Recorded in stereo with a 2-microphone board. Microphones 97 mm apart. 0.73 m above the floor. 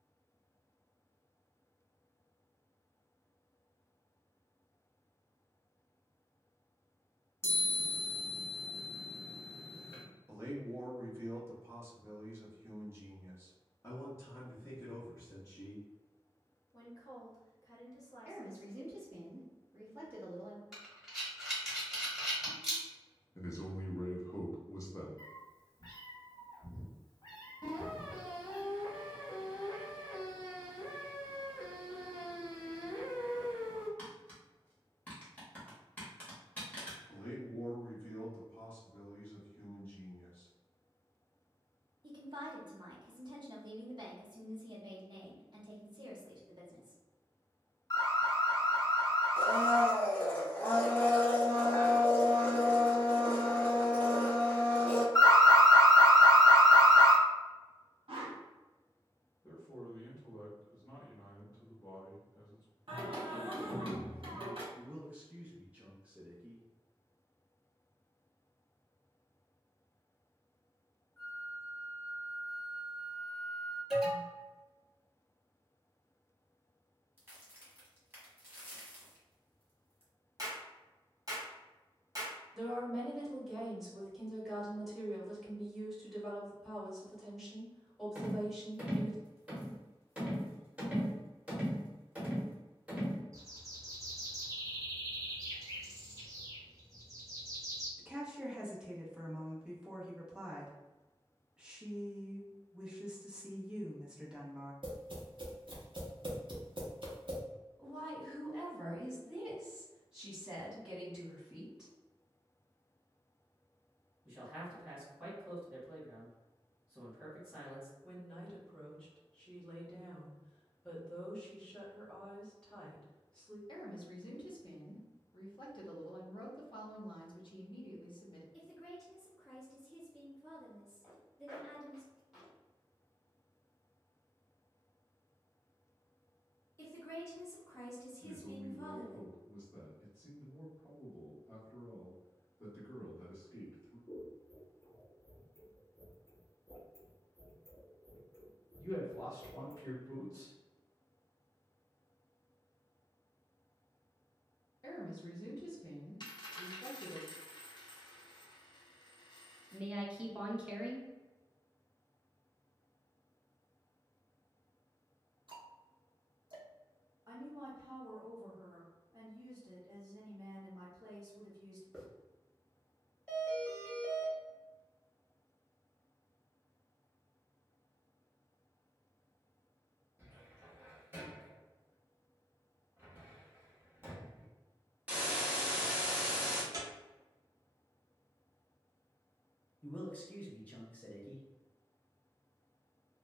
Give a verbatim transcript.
The late war revealed the possibilities of human genius. I want time to think it over, said she. When cold, cut into slices. Aramis resumed his spin, reflected a little, and... and his only ray of hope was that. The late war revealed the possibilities of human genius. He confided to Mike his intention of leaving the bank as soon as he had made a name and taken seriously to the business. Therefore, the intellect is not united to the body as its... You will excuse me, Chunk, said Icky. There are many little games with kindergarten material that can be used to develop the powers of attention, observation, and... The cashier hesitated for a moment before he replied. She wishes to see you, Mister Dunbar. Why, whoever is this? She said, getting to her feet. We shall have to pass quite close to their playground, so in perfect silence... When night approached, she lay down, but though she shut her eyes tight, sleep... Aramis resumed his pen, reflected a little, and wrote the following lines, which he immediately submitted. If the greatness of Christ is his being fatherless, then Adam's... If the greatness of Christ is his being fatherless... hope was that it seemed more probable, after all, that the girl had escaped through... You have lost one of your boots? Aramis resumed his pen, reflected it. May I keep on carrying? I knew my power over her, and used it as any man in my place would have used it. You will excuse me, Chunk, said Icky.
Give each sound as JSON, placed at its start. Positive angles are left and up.
{"t": 7.4, "sound": "a chime", "side_deg": 25, "distance_m": 0.8}
{"t": 10.3, "sound": "a man speaking", "side_deg": -25, "distance_m": 0.7}
{"t": 13.8, "sound": "a man speaking", "side_deg": 30, "distance_m": 0.7}
{"t": 16.7, "sound": "a woman speaking", "side_deg": 40, "distance_m": 0.9}
{"t": 18.2, "sound": "a woman speaking", "side_deg": -25, "distance_m": 1.1}
{"t": 20.7, "sound": "breathing", "side_deg": -5, "distance_m": 1.1}
{"t": 23.4, "sound": "a man speaking", "side_deg": 35, "distance_m": 0.6}
{"t": 25.2, "sound": "a cat meowing", "side_deg": 50, "distance_m": 0.8}
{"t": 27.6, "sound": "a squeak", "side_deg": 50, "distance_m": 0.8}
{"t": 34.0, "sound": "tapping", "side_deg": 15, "distance_m": 1.0}
{"t": 37.1, "sound": "a man speaking", "side_deg": 20, "distance_m": 1.0}
{"t": 42.0, "sound": "a woman speaking", "side_deg": -50, "distance_m": 0.9}
{"t": 47.9, "sound": "an alarm", "side_deg": 35, "distance_m": 0.7}
{"t": 49.4, "sound": "a blender", "side_deg": 20, "distance_m": 0.5}
{"t": 55.1, "sound": "an alarm", "side_deg": 35, "distance_m": 0.6}
{"t": 58.1, "sound": "a whoosh", "side_deg": -75, "distance_m": 0.6}
{"t": 59.4, "sound": "a man speaking", "side_deg": 40, "distance_m": 0.8}
{"t": 62.9, "sound": "singing", "side_deg": -65, "distance_m": 1.0}
{"t": 64.8, "sound": "a man speaking", "side_deg": -15, "distance_m": 0.5}
{"t": 71.2, "sound": "a flute", "side_deg": 20, "distance_m": 0.8}
{"t": 73.9, "sound": "an alarm", "side_deg": -5, "distance_m": 1.5}
{"t": 77.2, "sound": "a crack", "side_deg": -20, "distance_m": 1.3}
{"t": 80.4, "sound": "a clap", "side_deg": -40, "distance_m": 0.9}
{"t": 82.5, "sound": "a woman speaking", "side_deg": 0, "distance_m": 1.0}
{"t": 88.2, "sound": "a rattle", "side_deg": -15, "distance_m": 0.9}
{"t": 93.3, "sound": "a bird", "side_deg": -35, "distance_m": 0.8}
{"t": 98.0, "sound": "a woman speaking", "side_deg": -10, "distance_m": 0.6}
{"t": 104.8, "sound": "tapping", "side_deg": -55, "distance_m": 0.6}
{"t": 107.8, "sound": "a woman speaking", "side_deg": -5, "distance_m": 1.5}
{"t": 114.2, "sound": "a man speaking", "side_deg": -10, "distance_m": 1.4}
{"t": 118.0, "sound": "a woman speaking", "side_deg": 10, "distance_m": 1.1}
{"t": 123.7, "sound": "a woman speaking", "side_deg": 60, "distance_m": 0.8}
{"t": 128.5, "sound": "a woman speaking", "side_deg": 5, "distance_m": 0.7}
{"t": 131.0, "sound": "a zipper", "side_deg": -5, "distance_m": 1.1}
{"t": 136.8, "sound": "a woman speaking", "side_deg": 30, "distance_m": 1.0}
{"t": 138.2, "sound": "a man speaking", "side_deg": 20, "distance_m": 1.1}
{"t": 144.1, "sound": "scissors", "side_deg": 35, "distance_m": 1.2}
{"t": 148.8, "sound": "a man speaking", "side_deg": 35, "distance_m": 1.3}
{"t": 154.8, "sound": "a woman speaking", "side_deg": 40, "distance_m": 0.7}
{"t": 156.2, "sound": "a dropped coin", "side_deg": 50, "distance_m": 0.6}
{"t": 159.7, "sound": "a woman speaking", "side_deg": -10, "distance_m": 0.5}
{"t": 165.5, "sound": "ticking", "side_deg": -55, "distance_m": 0.6}
{"t": 167.3, "sound": "a woman speaking", "side_deg": -35, "distance_m": 1.1}
{"t": 171.9, "sound": "a hiss", "side_deg": -5, "distance_m": 0.8}
{"t": 173.3, "sound": "a doorbell", "side_deg": 10, "distance_m": 1.2}
{"t": 180.2, "sound": "a cupboard door", "side_deg": -20, "distance_m": 0.9}
{"t": 185.1, "sound": "a hiss", "side_deg": -15, "distance_m": 0.6}
{"t": 186.7, "sound": "tearing paper", "side_deg": -35, "distance_m": 0.6}
{"t": 189.8, "sound": "a man speaking", "side_deg": 15, "distance_m": 0.6}